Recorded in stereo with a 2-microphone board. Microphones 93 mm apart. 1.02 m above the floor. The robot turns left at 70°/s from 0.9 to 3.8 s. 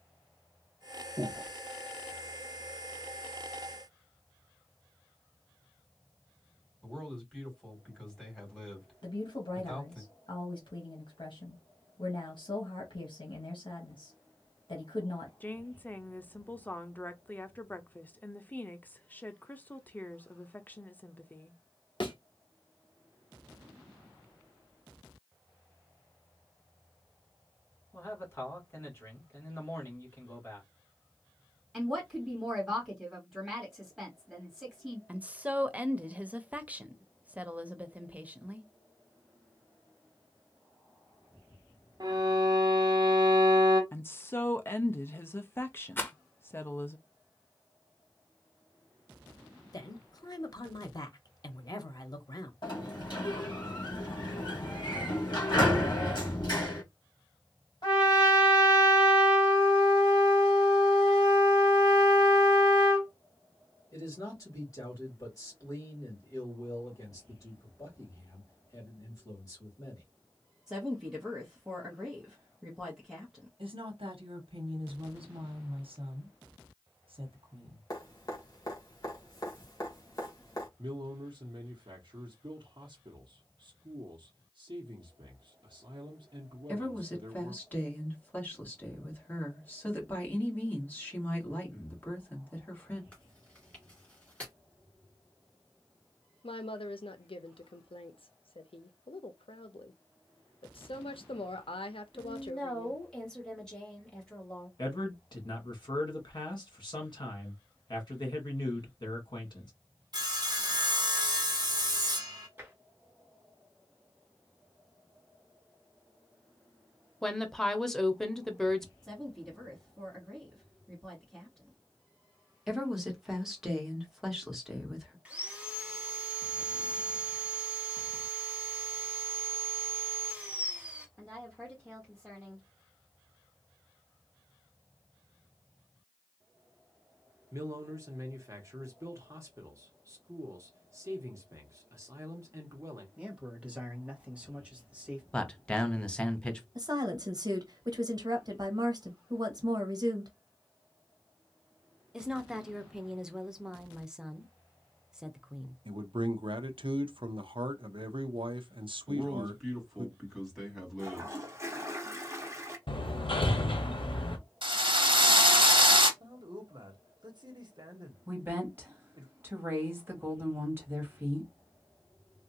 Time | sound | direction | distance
1.2 | breathing | 50° right (ahead or behind) | 1.8 m
6.8 | a man speaking | 5° left (ahead or behind) | 2.5 m
9.0 | a woman speaking | 60° left (ahead or behind) | 1.2 m
15.4 | a woman speaking | 20° left (ahead or behind) | 0.6 m
22.0 | a thud | 60° left (ahead or behind) | 0.9 m
27.9 | a man speaking | 25° left (ahead or behind) | 1.8 m
31.7 | a woman speaking | centre (ahead or behind) | 2 m
35.1 | a woman speaking | 15° right (ahead or behind) | 0.6 m
42.0 | a violin | 45° right (ahead or behind) | 0.6 m
43.9 | a woman speaking | 25° left (ahead or behind) | 0.5 m
46.0 | a rattle | 20° left (ahead or behind) | 0.7 m
49.7 | a woman speaking | 45° left (ahead or behind) | 0.8 m
52.6 | a sliding door | 50° left (ahead or behind) | 1.4 m
57.8 | a trumpet | 50° left (ahead or behind) | 1.6 m
63.9 | a man speaking | 35° left (ahead or behind) | 2 m
70.7 | a woman speaking | 5° right (ahead or behind) | 1.1 m
73.6 | a woman speaking | 75° right (ahead or behind) | 1.3 m
77.9 | dripping | 40° left (ahead or behind) | 1.4 m
80.8 | a man speaking | 50° right (ahead or behind) | 1.0 m
86.7 | a woman speaking | 20° left (ahead or behind) | 1.8 m
93.1 | chewing | 15° left (ahead or behind) | 2 m
96.4 | a woman speaking | 75° left (ahead or behind) | 0.6 m
102.1 | a woman speaking | 5° left (ahead or behind) | 2 m
104.8 | a man speaking | 55° left (ahead or behind) | 1.7 m
110.1 | sawing | 45° right (ahead or behind) | 1.1 m
112.6 | tapping | 25° right (ahead or behind) | 1.2 m
117.2 | a woman speaking | 5° left (ahead or behind) | 0.7 m
119.0 | a woman speaking | centre (ahead or behind) | 2.5 m
122.7 | a woman speaking | 5° right (ahead or behind) | 1.5 m
125.2 | sawing | 15° right (ahead or behind) | 1.0 m
131.2 | a woman speaking | centre (ahead or behind) | 1.6 m
137.5 | a man speaking | 30° right (ahead or behind) | 1.1 m
143.2 | a man speaking | 15° right (ahead or behind) | 1.6 m
145.3 | a man speaking | 10° left (ahead or behind) | 0.8 m
146.8 | a woman speaking | 45° right (ahead or behind) | 0.9 m
152.1 | a woman speaking | 5° right (ahead or behind) | 0.6 m
155.8 | a man speaking | 65° right (ahead or behind) | 0.6 m
159.1 | a man speaking | centre (ahead or behind) | 2 m
161.0 | a toilet flushing | 30° right (ahead or behind) | 0.7 m
162.9 | hammering | 60° left (ahead or behind) | 0.8 m
164.6 | a drill | 65° right (ahead or behind) | 0.9 m
166.2 | a man speaking | 50° right (ahead or behind) | 1.2 m
168.3 | a woman speaking | 25° right (ahead or behind) | 1.4 m